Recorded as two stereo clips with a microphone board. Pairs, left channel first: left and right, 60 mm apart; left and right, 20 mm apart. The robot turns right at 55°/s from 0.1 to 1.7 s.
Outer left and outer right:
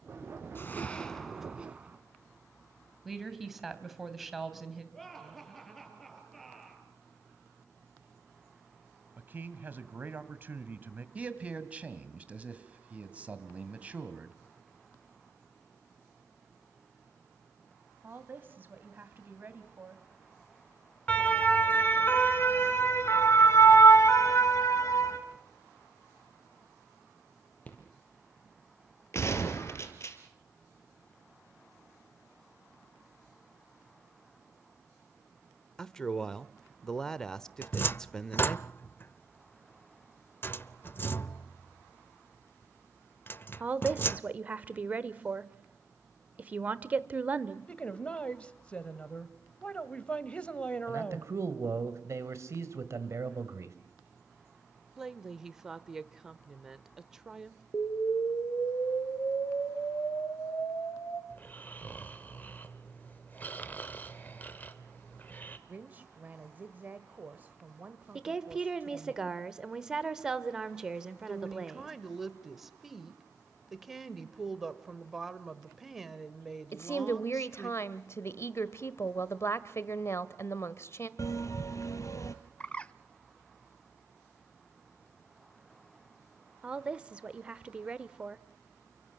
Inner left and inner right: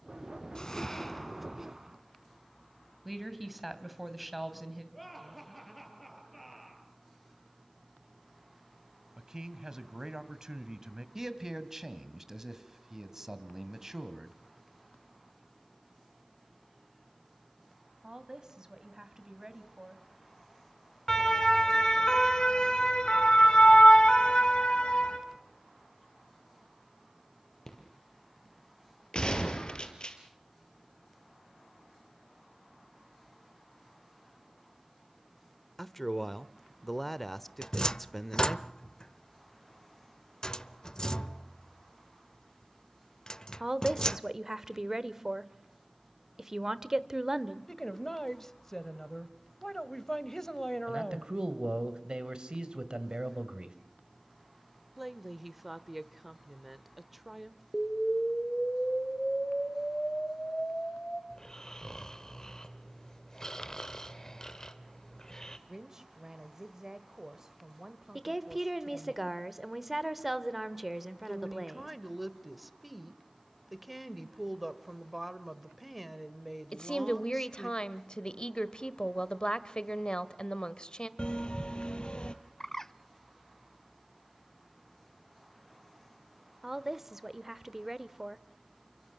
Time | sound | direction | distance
0.6 | a whoosh | 140° left | 2.0 m
3.0 | a woman speaking | 5° right (ahead or behind) | 2.5 m
4.9 | laughter | 5° left (ahead or behind) | 6 m
9.2 | a man speaking | 35° right (ahead or behind) | 1.9 m
11.2 | a man speaking | 25° right (ahead or behind) | 2 m
18.0 | a woman speaking | 35° right (ahead or behind) | 2 m
21.1 | a siren | 25° left (ahead or behind) | 2 m
27.6 | a rattle | 25° left (ahead or behind) | 4.5 m
29.1 | a gunshot | 50° left (ahead or behind) | 3 m
35.8 | a man speaking | 10° left (ahead or behind) | 0.8 m
37.6 | a cupboard door | 40° left (ahead or behind) | 0.5 m
43.6 | a woman speaking | 25° right (ahead or behind) | 1.0 m
47.7 | a woman speaking | 20° left (ahead or behind) | 1.5 m
50.9 | a man speaking | 55° right (ahead or behind) | 2.5 m
55.0 | a woman speaking | 5° right (ahead or behind) | 0.8 m
57.7 | an explosion | 75° left (ahead or behind) | 2 m
61.3 | snoring | 30° left (ahead or behind) | 1.5 m
65.7 | a woman speaking | 30° right (ahead or behind) | 1.3 m
68.2 | a woman speaking | 10° right (ahead or behind) | 1.3 m
71.3 | a woman speaking | 5° right (ahead or behind) | 1.5 m
76.7 | a woman speaking | 50° left (ahead or behind) | 1.2 m
81.2 | a bell | 60° left (ahead or behind) | 1.6 m
82.6 | a bird | 20° left (ahead or behind) | 0.5 m
86.6 | a woman speaking | 15° right (ahead or behind) | 0.8 m